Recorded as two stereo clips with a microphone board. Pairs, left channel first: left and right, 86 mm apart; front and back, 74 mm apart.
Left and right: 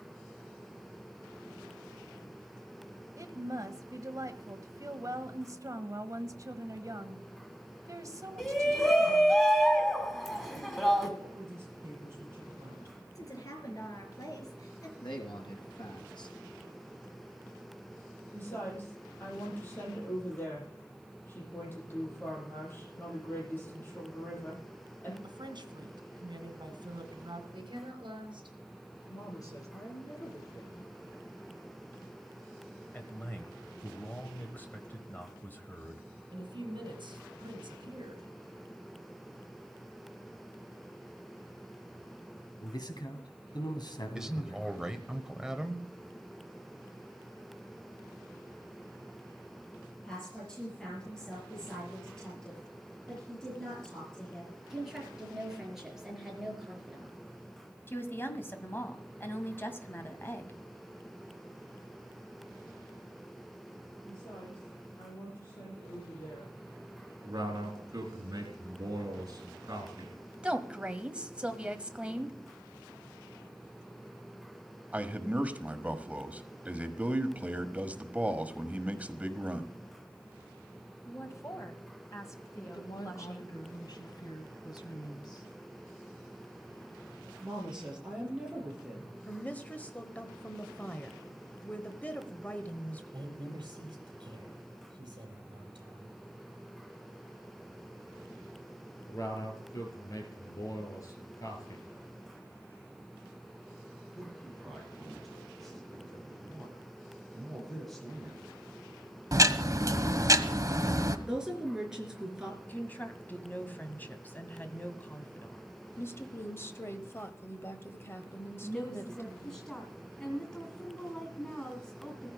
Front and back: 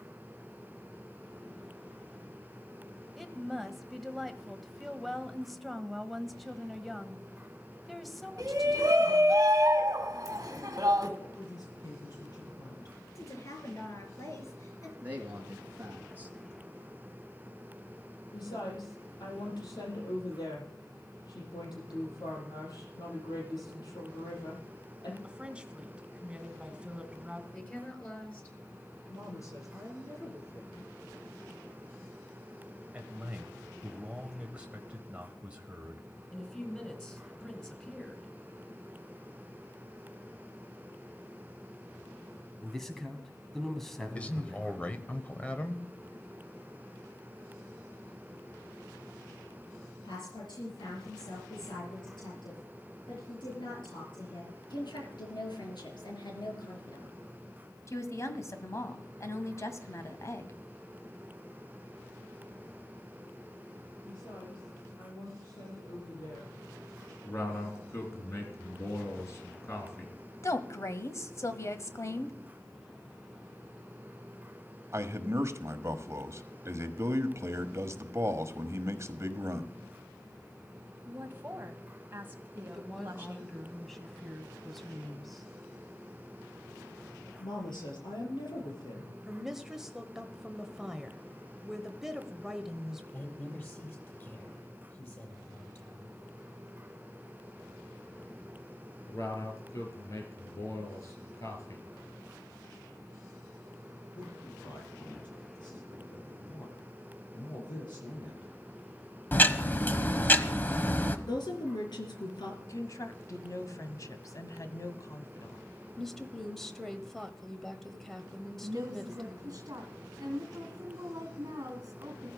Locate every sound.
3.2 s a woman speaking: 90° right, 1.3 m
8.4 s a shout: 160° left, 2 m
11.2 s a woman speaking: 30° right, 8.5 m
13.2 s a woman speaking: 45° left, 4 m
15.0 s a man speaking: 115° left, 3.5 m
18.3 s a woman speaking: 25° left, 8.5 m
25.2 s a woman speaking: 105° right, 1.9 m
27.5 s a woman speaking: 65° right, 4 m
29.1 s a woman speaking: 45° left, 4.5 m
32.9 s a man speaking: 130° left, 1.2 m
36.3 s a woman speaking: 75° right, 3.5 m
42.6 s a man speaking: 85° left, 2 m
44.1 s a man speaking: 20° right, 1.1 m
50.0 s a woman speaking: 5° left, 6 m
54.7 s a woman speaking: 5° right, 5.5 m
57.9 s a woman speaking: 35° left, 1.9 m
64.0 s a woman speaking: 30° left, 10 m
67.2 s a man speaking: 50° right, 4 m
70.4 s a woman speaking: 20° right, 1.3 m
74.9 s a man speaking: 155° right, 1.3 m
81.0 s a woman speaking: 125° left, 1.9 m
82.6 s a woman speaking: 90° left, 2 m
87.4 s a woman speaking: 10° right, 6 m
89.3 s a woman speaking: 110° left, 1.0 m
93.1 s a man speaking: 60° right, 8 m
99.1 s a man speaking: 45° left, 4.5 m
104.2 s a man speaking: straight ahead, 9 m
109.3 s ticking: 60° right, 1.0 m
111.3 s a woman speaking: 10° right, 4 m
112.7 s a woman speaking: 25° left, 1.6 m
116.0 s a woman speaking: 80° left, 1.2 m
118.6 s a woman speaking: 165° left, 2.5 m